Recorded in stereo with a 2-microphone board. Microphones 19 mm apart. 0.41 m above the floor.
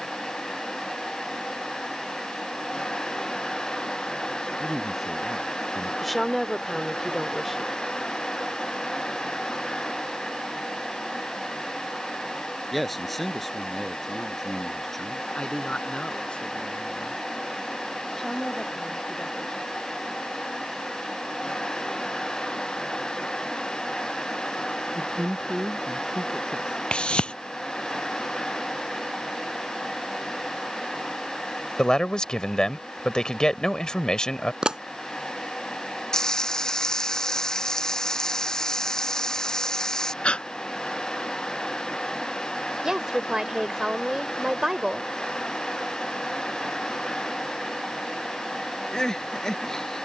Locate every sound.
4.6 s a man speaking: 15° right (ahead or behind); by 5.9 s 5° left (ahead or behind)
6.0 s a woman speaking: 5° left (ahead or behind)
12.7 s a man speaking: 5° left (ahead or behind)
15.3 s a man speaking: 70° left (ahead or behind)
18.1 s a woman speaking: 25° left (ahead or behind)
24.9 s a woman speaking: 50° right (ahead or behind)
26.9 s a whoosh: 65° left (ahead or behind)
31.8 s a man speaking: 45° left (ahead or behind)
34.6 s a pop: 50° right (ahead or behind)
36.1 s frying: 35° left (ahead or behind)
40.2 s breathing: 80° left
42.8 s a woman speaking: 35° right (ahead or behind)
48.9 s crying: 30° left (ahead or behind)